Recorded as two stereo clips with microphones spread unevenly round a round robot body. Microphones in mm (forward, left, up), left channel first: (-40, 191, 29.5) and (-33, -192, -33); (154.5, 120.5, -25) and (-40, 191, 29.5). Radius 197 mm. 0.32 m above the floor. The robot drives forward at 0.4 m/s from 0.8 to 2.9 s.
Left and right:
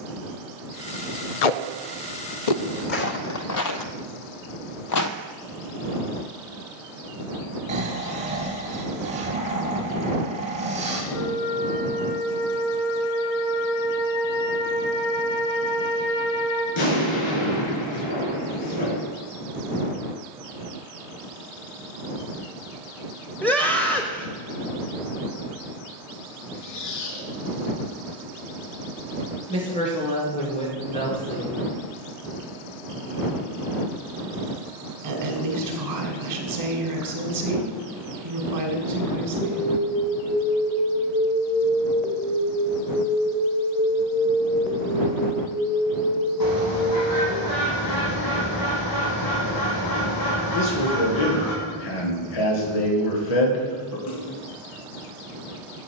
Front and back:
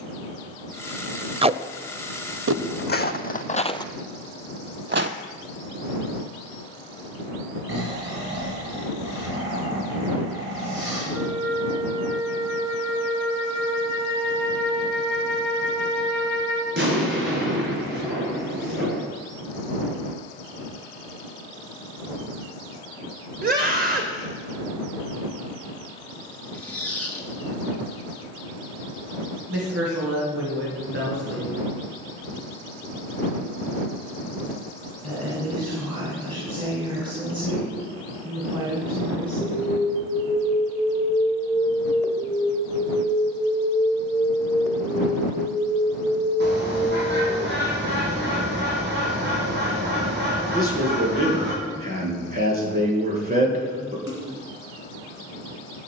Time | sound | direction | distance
1.4 | tape being pulled | 85° left | 0.6 m
2.8 | footsteps | 25° left | 1.4 m
7.7 | snoring | 150° right | 1.9 m
11.1 | a flute | 65° left | 2.5 m
16.8 | an explosion | 130° left | 4.5 m
23.4 | a scream | 170° right | 0.9 m
26.5 | a squeak | 60° left | 2 m
29.5 | a man speaking | 165° left | 5.5 m
35.0 | a woman speaking | 120° right | 2.5 m
39.4 | an alarm | 25° left | 2 m
46.4 | a bird | 125° left | 6 m
50.5 | a man speaking | 110° left | 4.5 m
54.1 | a splash | 85° left | 2.5 m